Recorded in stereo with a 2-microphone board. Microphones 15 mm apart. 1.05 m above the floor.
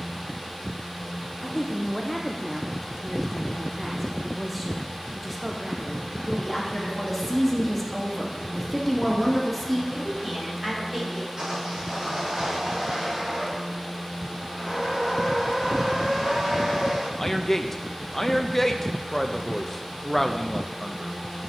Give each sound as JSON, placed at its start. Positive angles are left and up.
{"t": 1.4, "sound": "a woman speaking", "side_deg": 5, "distance_m": 0.8}
{"t": 6.2, "sound": "a woman speaking", "side_deg": 5, "distance_m": 1.9}
{"t": 9.9, "sound": "a woman speaking", "side_deg": -30, "distance_m": 3.0}
{"t": 11.4, "sound": "sawing", "side_deg": -45, "distance_m": 2.5}
{"t": 17.2, "sound": "a man speaking", "side_deg": 15, "distance_m": 0.7}